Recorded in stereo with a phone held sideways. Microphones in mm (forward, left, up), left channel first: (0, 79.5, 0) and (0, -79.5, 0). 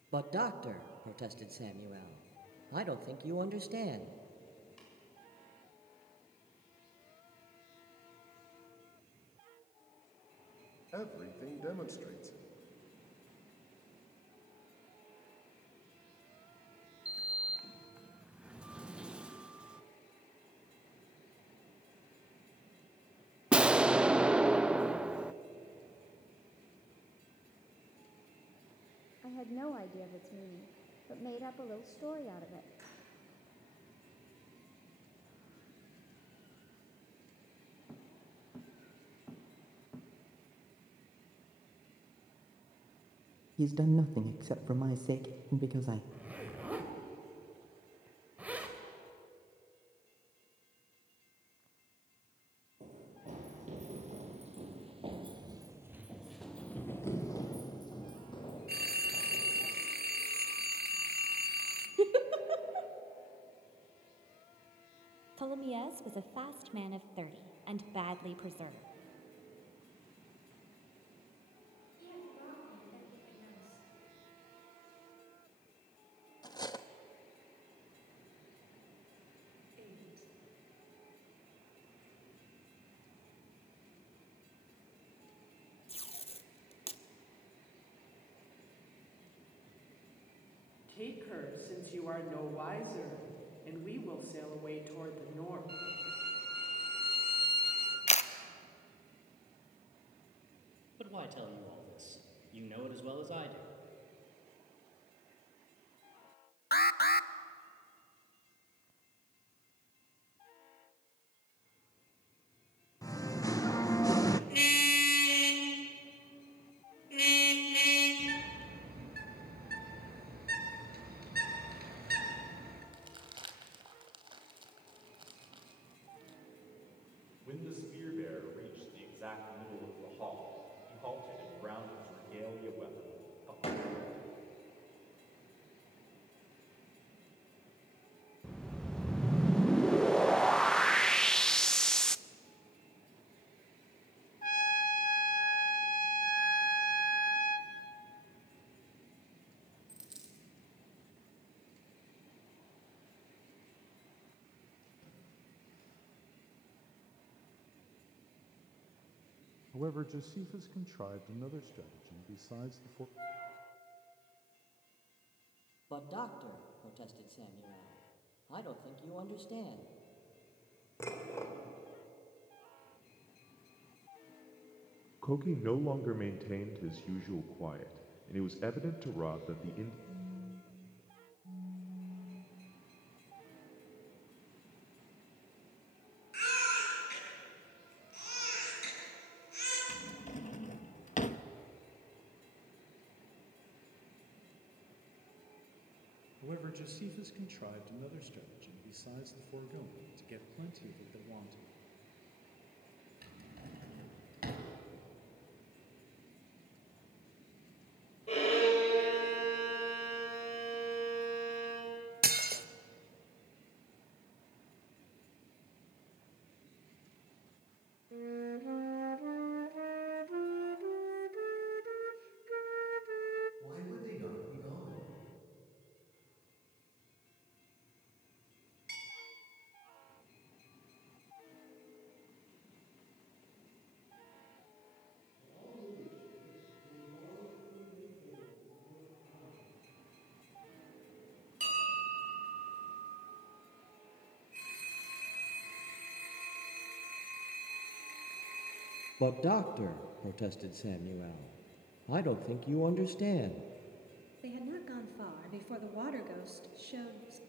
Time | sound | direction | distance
0.1 | a man speaking | 70° right (ahead or behind) | 1.3 m
4.8 | tapping | 5° left (ahead or behind) | 7.5 m
10.9 | a man speaking | 15° left (ahead or behind) | 2.5 m
17.1 | a sliding door | 5° right (ahead or behind) | 0.9 m
23.5 | an explosion | 5° right (ahead or behind) | 0.6 m
29.2 | a woman speaking | 20° left (ahead or behind) | 0.8 m
32.8 | a squeak | 15° right (ahead or behind) | 7.5 m
37.9 | footsteps | centre (ahead or behind) | 5.5 m
43.6 | a man speaking | 25° right (ahead or behind) | 0.7 m
46.1 | a zipper | 10° right (ahead or behind) | 3 m
52.8 | running footsteps | 45° right (ahead or behind) | 3.5 m
58.7 | a phone ringing | 75° right (ahead or behind) | 1.6 m
62.0 | a giggle | 35° right (ahead or behind) | 1.1 m
65.4 | a woman speaking | 35° right (ahead or behind) | 1.3 m
72.0 | a woman speaking | 75° left (ahead or behind) | 8 m
76.4 | cutlery clinking | 25° left (ahead or behind) | 1.0 m
79.8 | a woman speaking | 80° right | 6 m
85.9 | tape being pulled | 35° left (ahead or behind) | 1.1 m
90.9 | a woman speaking | 10° left (ahead or behind) | 4.5 m
95.7 | a violin | 80° right | 5 m
98.1 | a camera shutter | 45° left (ahead or behind) | 0.9 m
101.0 | a man speaking | 50° right (ahead or behind) | 2.5 m
106.7 | an alarm | 75° left (ahead or behind) | 0.7 m
113.0 | singing | 20° left (ahead or behind) | 0.8 m
114.5 | a car horn | 70° left (ahead or behind) | 3 m
118.2 | a bird | 70° right (ahead or behind) | 4 m
122.9 | crumpling | 30° right (ahead or behind) | 2 m
127.5 | a man speaking | 10° right (ahead or behind) | 7 m
133.6 | a door slam | 40° left (ahead or behind) | 5.5 m
138.4 | a whoosh | 5° left (ahead or behind) | 0.5 m
144.4 | a trumpet | 55° left (ahead or behind) | 1.7 m
149.9 | a dropped coin | 5° right (ahead or behind) | 3.5 m
154.8 | a splash | 65° left (ahead or behind) | 6 m
159.7 | a man speaking | 25° right (ahead or behind) | 0.7 m
163.2 | a flute | 30° left (ahead or behind) | 9 m
165.9 | a man speaking | 35° left (ahead or behind) | 2 m
171.0 | dishes clattering | 15° left (ahead or behind) | 3.5 m
175.2 | a man speaking | 10° left (ahead or behind) | 0.9 m
180.1 | a phone buzzing | 50° right (ahead or behind) | 7 m
186.3 | a baby crying | 80° left | 8 m
189.9 | a drawer | 50° left (ahead or behind) | 0.8 m
196.4 | a man speaking | 70° right (ahead or behind) | 1.9 m
203.2 | a drawer | 70° right (ahead or behind) | 3 m
208.3 | a violin | 40° left (ahead or behind) | 6 m
212.2 | dishes clattering | 70° right (ahead or behind) | 1.0 m
218.1 | a flute | 80° right | 0.5 m
223.6 | a man speaking | 30° right (ahead or behind) | 9.5 m
228.9 | a bell | 90° right | 6.5 m
235.4 | a woman speaking | 45° left (ahead or behind) | 8 m
241.6 | a bell | 50° right (ahead or behind) | 6.5 m
244.5 | a phone ringing | 55° right (ahead or behind) | 5 m
249.2 | a man speaking | 65° left (ahead or behind) | 0.7 m
254.4 | a woman speaking | 80° right | 2.5 m